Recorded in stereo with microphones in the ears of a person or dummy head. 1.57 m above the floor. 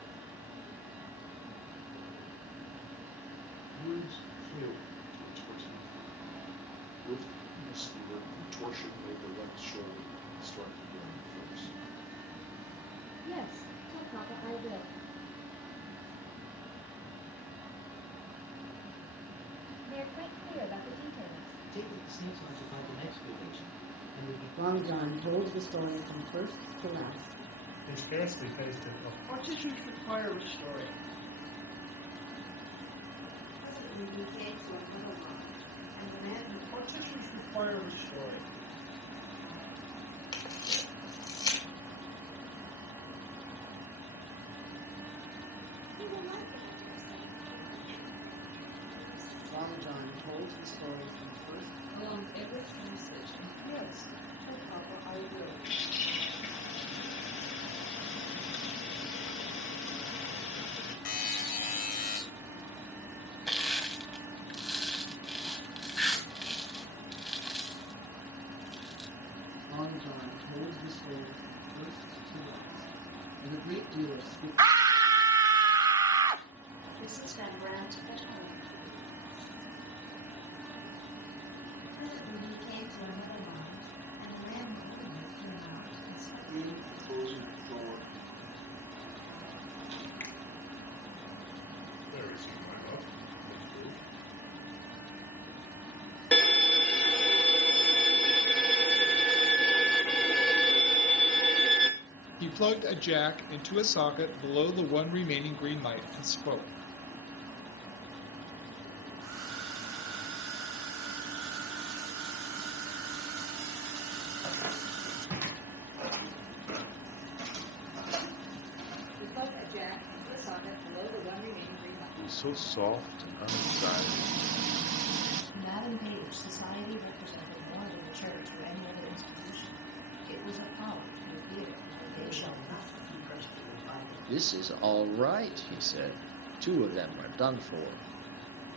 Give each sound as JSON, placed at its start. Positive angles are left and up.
{"t": 3.8, "sound": "a man speaking", "side_deg": 35, "distance_m": 4.5}
{"t": 7.0, "sound": "a man speaking", "side_deg": -5, "distance_m": 5.0}
{"t": 13.2, "sound": "a woman speaking", "side_deg": 0, "distance_m": 2.5}
{"t": 19.8, "sound": "a woman speaking", "side_deg": 0, "distance_m": 7.5}
{"t": 21.7, "sound": "a man speaking", "side_deg": 30, "distance_m": 5.5}
{"t": 24.6, "sound": "a man speaking", "side_deg": -55, "distance_m": 1.4}
{"t": 27.9, "sound": "a man speaking", "side_deg": 45, "distance_m": 2.5}
{"t": 29.3, "sound": "a woman speaking", "side_deg": 5, "distance_m": 3.0}
{"t": 33.6, "sound": "a woman speaking", "side_deg": 80, "distance_m": 4.0}
{"t": 36.7, "sound": "a woman speaking", "side_deg": -15, "distance_m": 8.5}
{"t": 40.3, "sound": "a camera shutter", "side_deg": 20, "distance_m": 3.5}
{"t": 46.0, "sound": "a woman speaking", "side_deg": -40, "distance_m": 5.0}
{"t": 49.5, "sound": "a man speaking", "side_deg": -45, "distance_m": 2.0}
{"t": 51.9, "sound": "a woman speaking", "side_deg": 60, "distance_m": 7.0}
{"t": 53.6, "sound": "a woman speaking", "side_deg": 65, "distance_m": 3.0}
{"t": 55.6, "sound": "a bird", "side_deg": 70, "distance_m": 1.6}
{"t": 61.0, "sound": "a buzzer", "side_deg": 40, "distance_m": 2.0}
{"t": 63.5, "sound": "crushing", "side_deg": 0, "distance_m": 2.5}
{"t": 69.7, "sound": "a man speaking", "side_deg": -30, "distance_m": 7.5}
{"t": 74.6, "sound": "a scream", "side_deg": -20, "distance_m": 0.8}
{"t": 77.0, "sound": "a woman speaking", "side_deg": 5, "distance_m": 7.0}
{"t": 82.0, "sound": "a woman speaking", "side_deg": 50, "distance_m": 7.0}
{"t": 86.5, "sound": "a drawer", "side_deg": -35, "distance_m": 2.0}
{"t": 90.2, "sound": "a finger snap", "side_deg": 10, "distance_m": 2.0}
{"t": 92.1, "sound": "a man speaking", "side_deg": 50, "distance_m": 5.0}
{"t": 96.3, "sound": "a violin", "side_deg": 5, "distance_m": 1.5}
{"t": 102.4, "sound": "a woman speaking", "side_deg": 70, "distance_m": 1.1}
{"t": 109.2, "sound": "a hair dryer", "side_deg": -80, "distance_m": 1.9}
{"t": 114.3, "sound": "footsteps", "side_deg": -10, "distance_m": 4.0}
{"t": 119.2, "sound": "a woman speaking", "side_deg": -15, "distance_m": 5.0}
{"t": 122.2, "sound": "a man speaking", "side_deg": 50, "distance_m": 0.7}
{"t": 123.5, "sound": "frying", "side_deg": -45, "distance_m": 1.1}
{"t": 125.5, "sound": "a woman speaking", "side_deg": 90, "distance_m": 8.0}
{"t": 132.1, "sound": "a man speaking", "side_deg": 85, "distance_m": 8.0}
{"t": 134.3, "sound": "a man speaking", "side_deg": -55, "distance_m": 0.8}